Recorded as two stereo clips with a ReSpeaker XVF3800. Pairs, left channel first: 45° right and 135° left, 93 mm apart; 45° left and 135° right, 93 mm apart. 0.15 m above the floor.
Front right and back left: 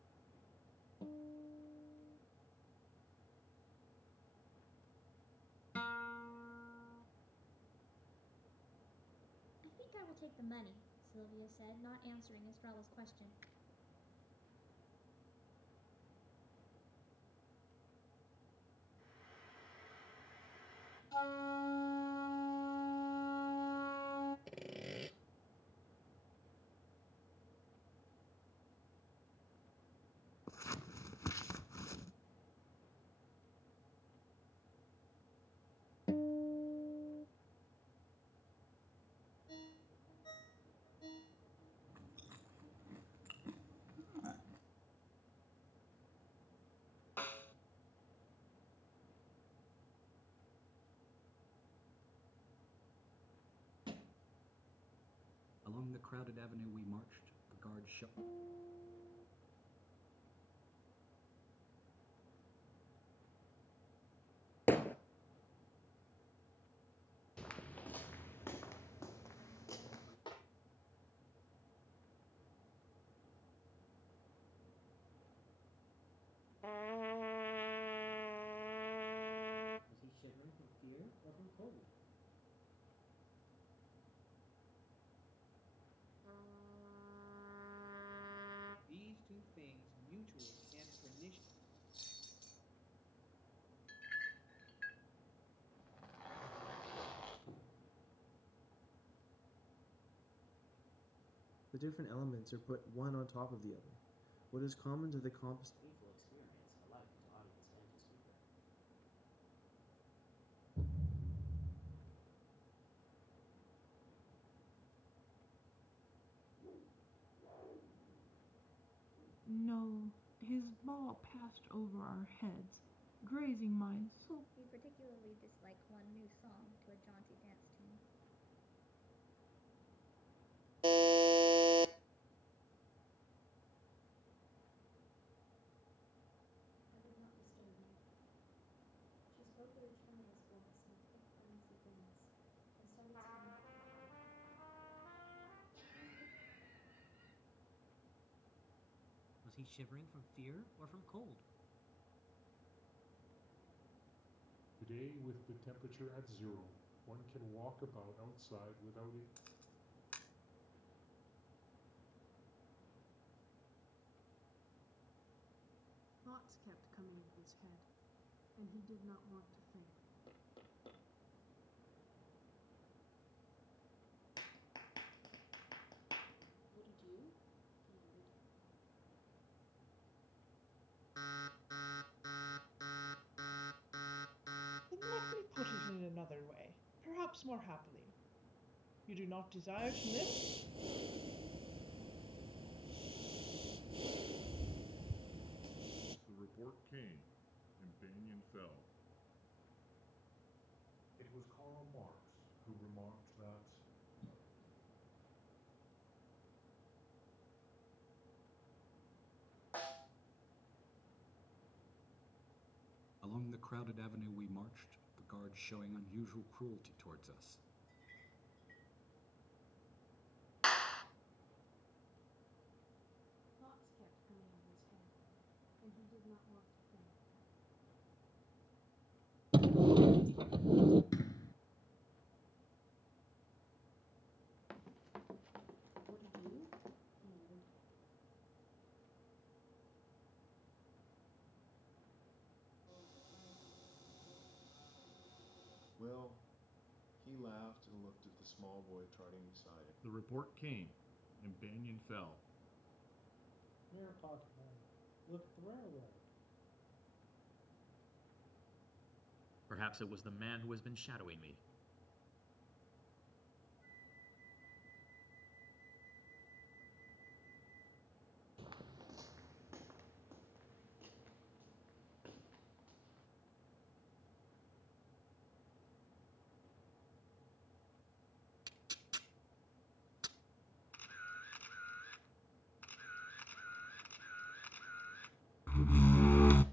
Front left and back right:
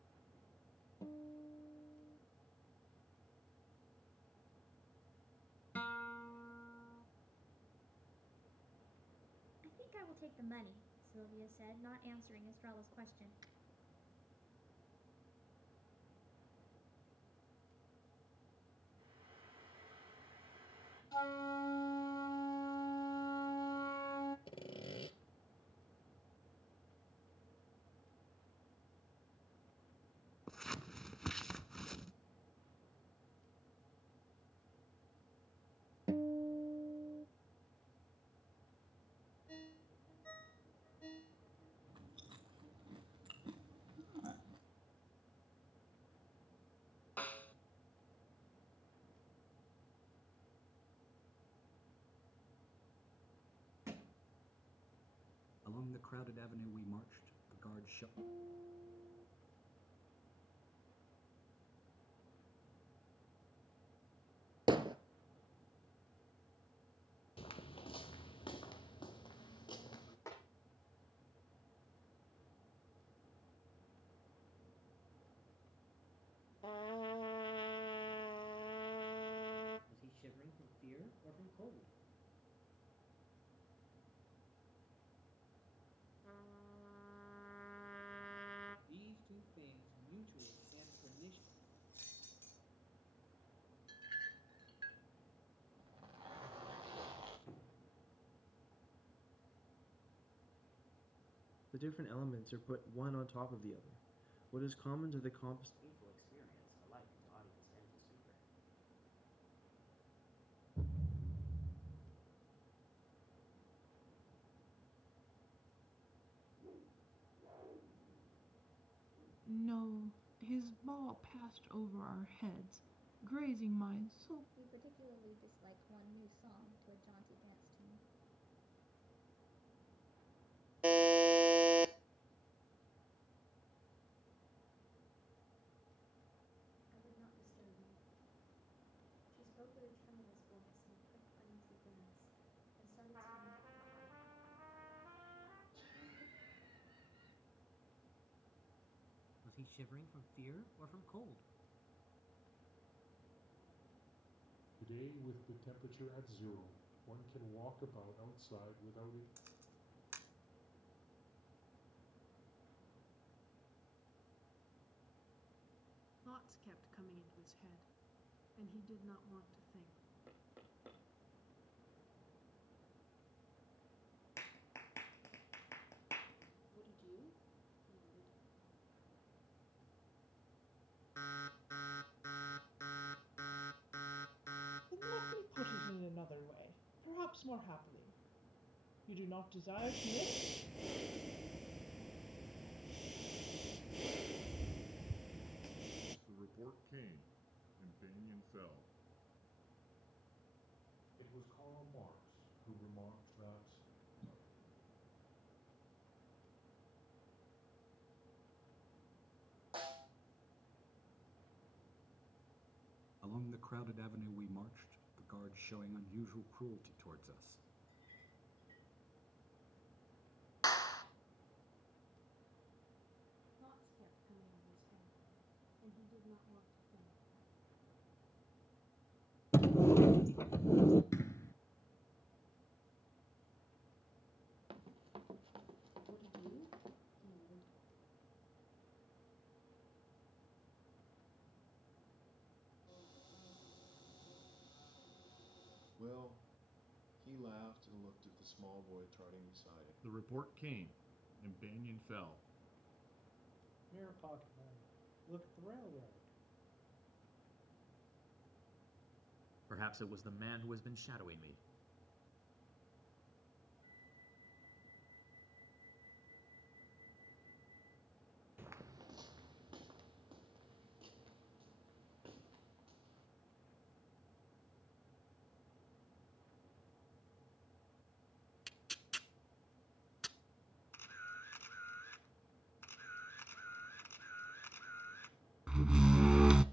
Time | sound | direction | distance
1.0 | a guitar | 5° right | 1.6 m
5.8 | a guitar | straight ahead | 0.6 m
9.6 | a woman speaking | 75° right | 2.5 m
13.4 | a finger snap | 165° right | 1.7 m
19.0 | frying | 125° right | 7 m
21.1 | a flute | straight ahead | 0.8 m
24.5 | sawing | 50° left | 0.9 m
30.5 | scissors | 35° right | 0.7 m
36.1 | a guitar | 85° right | 0.5 m
39.5 | a ringtone | 30° right | 1.8 m
41.9 | chewing | 165° right | 2.5 m
47.2 | a snare drum | 5° right | 0.7 m
53.9 | a thud | 165° left | 3 m
55.6 | a man speaking | 85° left | 1.8 m
58.2 | a guitar | 100° right | 7 m
64.7 | hammering | 110° right | 1.4 m
67.4 | footsteps | 35° left | 1.4 m
70.3 | a snare drum | 10° right | 8.5 m
76.6 | a trumpet | 20° left | 0.6 m
79.9 | a man speaking | 35° right | 3.5 m
86.2 | a trumpet | 125° left | 1.4 m
88.9 | a man speaking | 145° right | 4 m
90.4 | keys jangling | 20° right | 4 m
93.9 | a clink | 120° right | 1.4 m
95.8 | a zipper | 120° right | 8 m
97.5 | a squeak | 20° right | 4.5 m
101.7 | a man speaking | 25° right | 1.6 m
105.8 | a man speaking | 30° right | 7.5 m
110.8 | a thud | 145° left | 3 m
116.5 | a whoosh | 90° right | 9 m
119.5 | a woman speaking | 70° right | 1.0 m
124.6 | a woman speaking | 120° right | 2.5 m
130.8 | a buzzer | 150° left | 0.6 m
136.9 | a woman speaking | 35° right | 8 m
143.1 | a trumpet | 80° right | 8 m
145.7 | laughter | 155° right | 5 m
149.4 | a man speaking | 30° left | 1.1 m
154.8 | a man speaking | 35° left | 5 m
159.4 | a camera shutter | 100° right | 1.3 m
166.2 | a woman speaking | 140° left | 2 m
170.3 | knocking | 65° right | 5.5 m
174.4 | a clap | 15° right | 2 m
176.7 | a woman speaking | 30° right | 5.5 m
181.2 | an alarm | 10° right | 1.9 m
184.9 | a woman speaking | 50° left | 3 m
189.8 | breathing | 140° left | 0.8 m
196.3 | a man speaking | 100° right | 2 m
201.2 | a man speaking | 10° left | 9.5 m
204.2 | a cough | 50° right | 4.5 m
209.7 | a snare drum | 115° right | 4 m
213.2 | a man speaking | 130° right | 1.6 m
217.9 | a clink | 135° right | 6 m
220.6 | a clap | 30° left | 1.5 m
223.6 | a woman speaking | 130° right | 4 m
229.5 | a sliding door | 105° left | 0.7 m
231.1 | an explosion | 5° right | 0.8 m
234.7 | running footsteps | 125° right | 1.3 m
236.1 | a woman speaking | 20° left | 6 m
242.9 | a cupboard door | 5° left | 9.5 m
246.0 | a man speaking | 120° right | 4.5 m
250.0 | a man speaking | 85° right | 1.3 m
253.9 | a man speaking | 55° right | 4.5 m
259.7 | a man speaking | 150° right | 1.3 m
263.8 | a flute | 140° right | 8 m
268.6 | footsteps | 155° left | 0.6 m
272.3 | a squeak | 70° right | 5.5 m
278.7 | tearing paper | 130° left | 0.6 m
280.9 | a camera shutter | 5° left | 0.7 m
285.7 | a door slam | 70° right | 0.8 m